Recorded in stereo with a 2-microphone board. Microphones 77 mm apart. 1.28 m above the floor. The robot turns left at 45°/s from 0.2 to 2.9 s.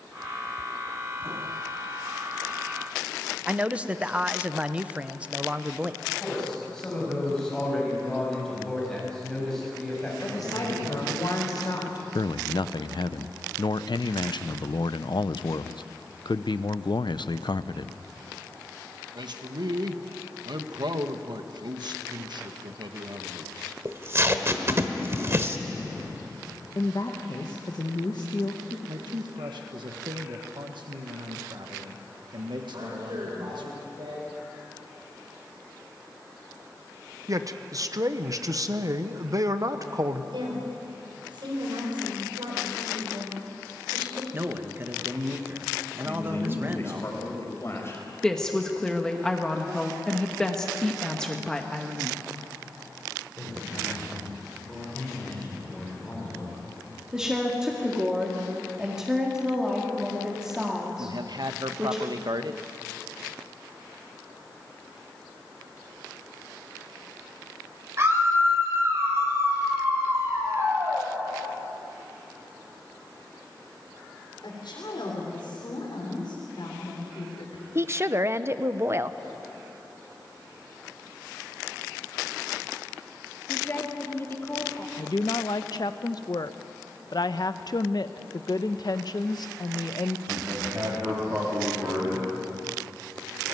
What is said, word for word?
I noticed that the eyes of my new friends no longer blinked. Yes, some of those already drawn into the vortex noticed the effect of deciding from one side. Surely nothing in heaven, nor any mansion of the Lord in all his worlds, could be more gloriously carpeted. As for me, I'm proud of my close kinship with other animals. In that case, the blue steel tooth. My toothbrush is a thing that haunts me when I'm traveling and makes my life miserable. Yet, strange to say, they are not called. No one could have been meeker, and although Miss Randolph... This was clearly ironical and had best be answered by irony. The sheriff took the gourd and turned to the light one of its sides. You have had her properly which... guarded? A child of the slums, heat sugar and it will boil. I do not like Chaplin's work, but I have to admit the good intentions and the end. Have her properly guarded.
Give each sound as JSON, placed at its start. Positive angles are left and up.
{"t": 3.5, "sound": "a man speaking", "side_deg": -15, "distance_m": 0.8}
{"t": 6.0, "sound": "a man speaking", "side_deg": 10, "distance_m": 7.5}
{"t": 10.2, "sound": "a woman speaking", "side_deg": 50, "distance_m": 6.0}
{"t": 12.2, "sound": "a man speaking", "side_deg": 75, "distance_m": 0.6}
{"t": 19.1, "sound": "a man speaking", "side_deg": -65, "distance_m": 1.3}
{"t": 23.9, "sound": "tape being pulled", "side_deg": -35, "distance_m": 1.3}
{"t": 26.8, "sound": "a woman speaking", "side_deg": 60, "distance_m": 1.4}
{"t": 28.9, "sound": "a man speaking", "side_deg": -70, "distance_m": 1.4}
{"t": 32.7, "sound": "a woman speaking", "side_deg": -70, "distance_m": 5.0}
{"t": 37.3, "sound": "a man speaking", "side_deg": -45, "distance_m": 1.0}
{"t": 40.3, "sound": "a woman speaking", "side_deg": -80, "distance_m": 5.0}
{"t": 44.3, "sound": "a man speaking", "side_deg": -30, "distance_m": 1.4}
{"t": 46.0, "sound": "a man speaking", "side_deg": 35, "distance_m": 5.5}
{"t": 48.2, "sound": "a woman speaking", "side_deg": 10, "distance_m": 1.2}
{"t": 53.4, "sound": "a man speaking", "side_deg": 15, "distance_m": 5.5}
{"t": 57.1, "sound": "a woman speaking", "side_deg": -10, "distance_m": 2.0}
{"t": 61.0, "sound": "a man speaking", "side_deg": -60, "distance_m": 0.9}
{"t": 68.0, "sound": "a scream", "side_deg": -35, "distance_m": 6.0}
{"t": 74.4, "sound": "a woman speaking", "side_deg": 90, "distance_m": 3.5}
{"t": 77.8, "sound": "a woman speaking", "side_deg": -35, "distance_m": 0.7}
{"t": 83.5, "sound": "a woman speaking", "side_deg": 30, "distance_m": 3.0}
{"t": 85.0, "sound": "a woman speaking", "side_deg": 60, "distance_m": 0.7}
{"t": 90.3, "sound": "a man speaking", "side_deg": -30, "distance_m": 3.5}